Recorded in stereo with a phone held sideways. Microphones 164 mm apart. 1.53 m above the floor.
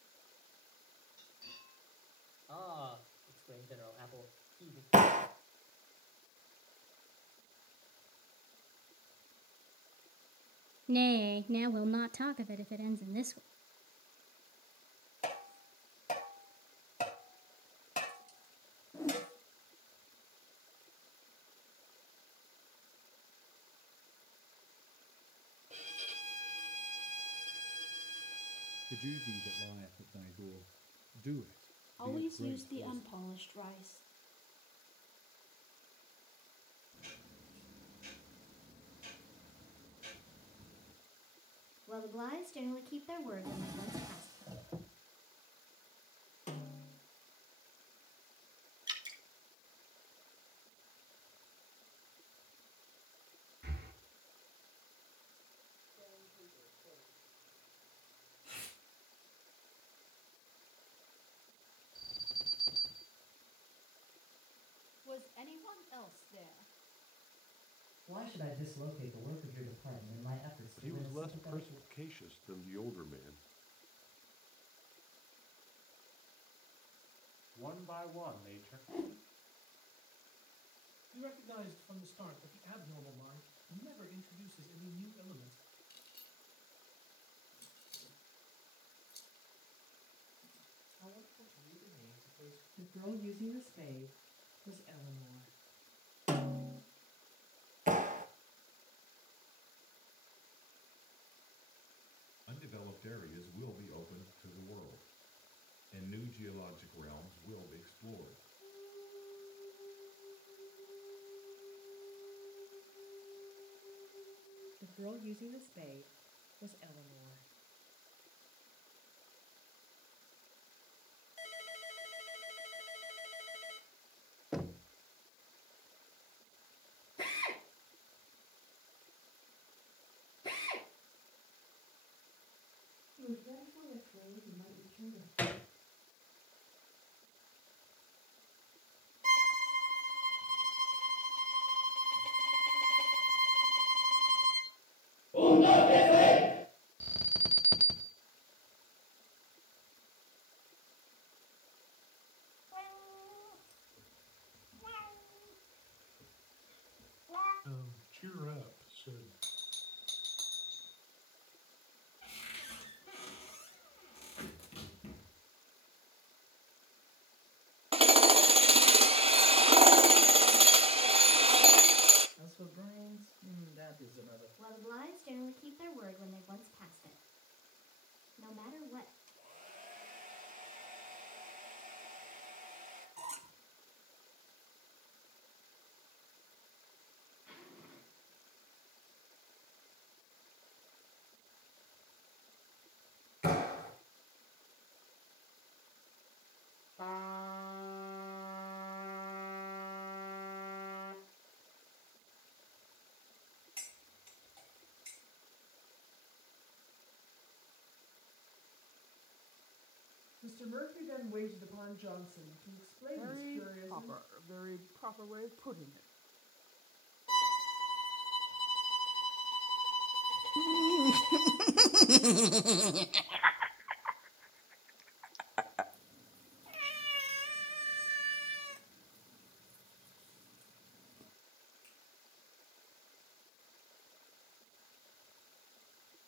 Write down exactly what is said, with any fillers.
Ah, explain general Apple T V. Nay, now we'll not talk of it if it ends in this way. The duty that lieth at thy door, do it. Always use the unpolished rice. Well, the Blythes generally keep their word when they once pass. Was anyone else there? Why should I dislocate the work of your department in my efforts to... He was less perspicacious than the older man. One by one, Major. We recognized from the start that the abnormal mind never introduces any new elements. How wonderful to read the names of those... The girl using the spade was Eleanor. Undeveloped areas will be opened to the world, and new geologic realms will be explored. The girl using the spade was Eleanor. It was better for this way you might return it. Um, cheer up, said. Well, the Blythes generally keep their word when they've once passed it. No matter what. Mister Murphy then waited upon Johnson to explain very his curious... Very proper, very proper way of putting it.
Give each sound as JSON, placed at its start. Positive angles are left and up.
{"t": 1.2, "sound": "cutlery clinking", "side_deg": -25, "distance_m": 7.0}
{"t": 2.5, "sound": "a man speaking", "side_deg": -35, "distance_m": 2.5}
{"t": 4.9, "sound": "a clap", "side_deg": -45, "distance_m": 0.9}
{"t": 10.9, "sound": "a woman speaking", "side_deg": -70, "distance_m": 0.5}
{"t": 15.2, "sound": "tapping", "side_deg": 50, "distance_m": 2.5}
{"t": 18.9, "sound": "a whoosh", "side_deg": 20, "distance_m": 0.5}
{"t": 25.7, "sound": "a violin", "side_deg": -45, "distance_m": 0.8}
{"t": 28.9, "sound": "a man speaking", "side_deg": -65, "distance_m": 0.6}
{"t": 32.0, "sound": "a woman speaking", "side_deg": 35, "distance_m": 1.6}
{"t": 36.9, "sound": "ticking", "side_deg": -55, "distance_m": 6.0}
{"t": 41.9, "sound": "a woman speaking", "side_deg": 0, "distance_m": 3.0}
{"t": 43.3, "sound": "a drawer", "side_deg": -20, "distance_m": 1.1}
{"t": 46.5, "sound": "a snare drum", "side_deg": 45, "distance_m": 1.8}
{"t": 48.9, "sound": "dripping", "side_deg": -25, "distance_m": 1.5}
{"t": 53.6, "sound": "breathing", "side_deg": -80, "distance_m": 1.2}
{"t": 56.0, "sound": "tearing paper", "side_deg": -35, "distance_m": 5.5}
{"t": 62.0, "sound": "an alarm", "side_deg": 25, "distance_m": 3.5}
{"t": 65.0, "sound": "a woman speaking", "side_deg": 40, "distance_m": 1.4}
{"t": 68.1, "sound": "a man speaking", "side_deg": -85, "distance_m": 4.0}
{"t": 70.8, "sound": "a man speaking", "side_deg": 5, "distance_m": 0.8}
{"t": 77.5, "sound": "a man speaking", "side_deg": 10, "distance_m": 4.0}
{"t": 78.9, "sound": "a whoosh", "side_deg": 5, "distance_m": 1.9}
{"t": 81.1, "sound": "a man speaking", "side_deg": -40, "distance_m": 4.0}
{"t": 85.9, "sound": "keys jangling", "side_deg": 75, "distance_m": 1.6}
{"t": 91.0, "sound": "a man speaking", "side_deg": -40, "distance_m": 8.5}
{"t": 92.8, "sound": "a woman speaking", "side_deg": -45, "distance_m": 9.0}
{"t": 96.3, "sound": "a snare drum", "side_deg": -45, "distance_m": 2.0}
{"t": 97.9, "sound": "a clap", "side_deg": -50, "distance_m": 1.0}
{"t": 102.5, "sound": "a man speaking", "side_deg": 70, "distance_m": 3.0}
{"t": 108.6, "sound": "a flute", "side_deg": 35, "distance_m": 2.0}
{"t": 114.8, "sound": "a woman speaking", "side_deg": -55, "distance_m": 1.7}
{"t": 121.4, "sound": "a ringtone", "side_deg": 45, "distance_m": 1.0}
{"t": 124.5, "sound": "knocking", "side_deg": 0, "distance_m": 0.6}
{"t": 127.2, "sound": "a drill", "side_deg": 30, "distance_m": 3.0}
{"t": 133.2, "sound": "a woman speaking", "side_deg": -30, "distance_m": 6.0}
{"t": 135.4, "sound": "a gunshot", "side_deg": 10, "distance_m": 0.8}
{"t": 139.2, "sound": "a violin", "side_deg": -50, "distance_m": 1.6}
{"t": 145.3, "sound": "a shout", "side_deg": 50, "distance_m": 0.6}
{"t": 147.0, "sound": "an alarm", "side_deg": -10, "distance_m": 1.4}
{"t": 152.7, "sound": "a cat meowing", "side_deg": 35, "distance_m": 1.6}
{"t": 157.6, "sound": "a man speaking", "side_deg": -30, "distance_m": 2.5}
{"t": 159.4, "sound": "a bell", "side_deg": -20, "distance_m": 7.5}
{"t": 162.2, "sound": "a cupboard door", "side_deg": 35, "distance_m": 1.8}
{"t": 167.9, "sound": "hammering", "side_deg": -35, "distance_m": 0.5}
{"t": 172.4, "sound": "a man speaking", "side_deg": -75, "distance_m": 2.0}
{"t": 174.6, "sound": "a woman speaking", "side_deg": -5, "distance_m": 3.5}
{"t": 179.3, "sound": "a hair dryer", "side_deg": -50, "distance_m": 2.5}
{"t": 183.2, "sound": "a squeak", "side_deg": -40, "distance_m": 0.7}
{"t": 187.4, "sound": "a zipper", "side_deg": -5, "distance_m": 4.5}
{"t": 193.4, "sound": "a clap", "side_deg": -80, "distance_m": 5.0}
{"t": 197.0, "sound": "a trumpet", "side_deg": 25, "distance_m": 3.0}
{"t": 203.8, "sound": "cutlery clinking", "side_deg": -35, "distance_m": 2.5}
{"t": 210.4, "sound": "a woman speaking", "side_deg": -80, "distance_m": 3.5}
{"t": 213.2, "sound": "a woman speaking", "side_deg": -25, "distance_m": 0.7}
{"t": 217.3, "sound": "a violin", "side_deg": 30, "distance_m": 1.8}
{"t": 220.6, "sound": "laughter", "side_deg": -5, "distance_m": 0.8}
{"t": 225.9, "sound": "a cat meowing", "side_deg": -35, "distance_m": 0.9}
{"t": 231.8, "sound": "a finger snap", "side_deg": -25, "distance_m": 8.0}